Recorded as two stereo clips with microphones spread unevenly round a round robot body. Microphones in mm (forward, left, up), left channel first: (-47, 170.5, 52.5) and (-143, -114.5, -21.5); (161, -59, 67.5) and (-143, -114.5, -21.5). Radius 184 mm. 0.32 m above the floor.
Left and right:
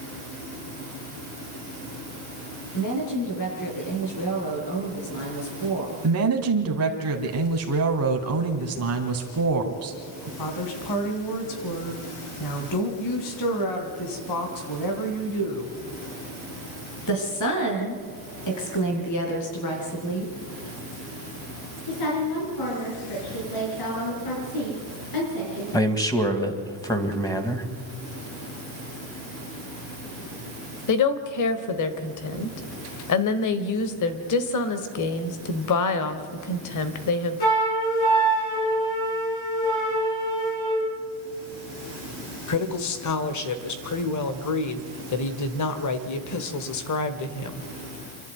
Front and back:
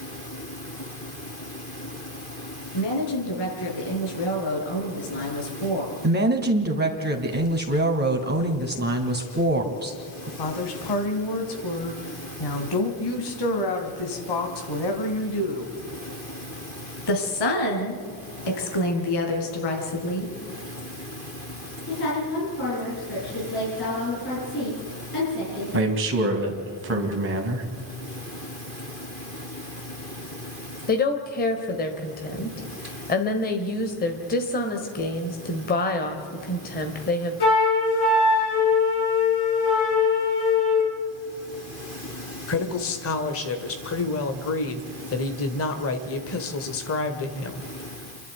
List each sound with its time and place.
2.7 s a woman speaking: 25° left, 5.5 m
6.0 s a woman speaking: 125° right, 2.5 m
10.4 s a woman speaking: 35° left, 3.5 m
17.1 s a woman speaking: 25° left, 4.5 m
21.9 s a woman speaking: 75° left, 6.5 m
25.7 s a man speaking: 155° left, 3 m
30.9 s a woman speaking: 80° left, 2 m
37.4 s a flute: 40° left, 8.5 m
42.5 s a woman speaking: 60° left, 1.7 m